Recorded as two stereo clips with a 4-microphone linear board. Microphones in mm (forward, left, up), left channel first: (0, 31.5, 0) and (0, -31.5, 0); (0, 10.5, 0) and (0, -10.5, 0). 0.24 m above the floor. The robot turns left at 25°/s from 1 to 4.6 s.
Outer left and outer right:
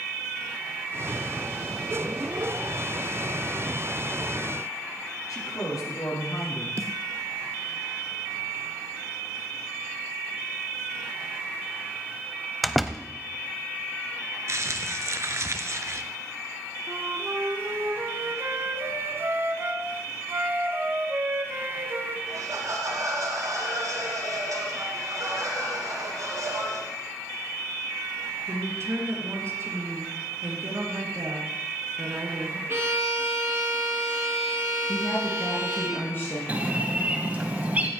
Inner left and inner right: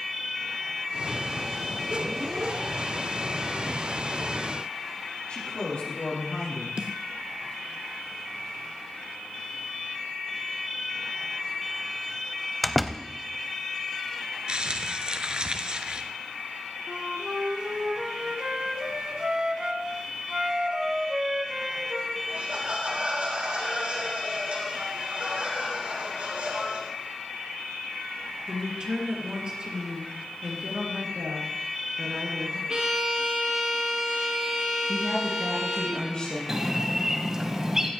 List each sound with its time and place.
5.3 s a man speaking: 70° left (ahead or behind), 6.5 m
6.8 s a snare drum: 55° right (ahead or behind), 1.1 m
12.6 s a door slam: centre (ahead or behind), 0.6 m
14.5 s crumpling: 50° right (ahead or behind), 0.9 m
16.9 s a flute: 35° right (ahead or behind), 1.0 m
22.3 s laughter: 70° right (ahead or behind), 6.5 m
28.5 s a woman speaking: 50° right (ahead or behind), 3.5 m
32.7 s a violin: 45° right (ahead or behind), 3.5 m
34.9 s a woman speaking: 45° left (ahead or behind), 4.5 m
36.5 s a bird: 25° right (ahead or behind), 1.8 m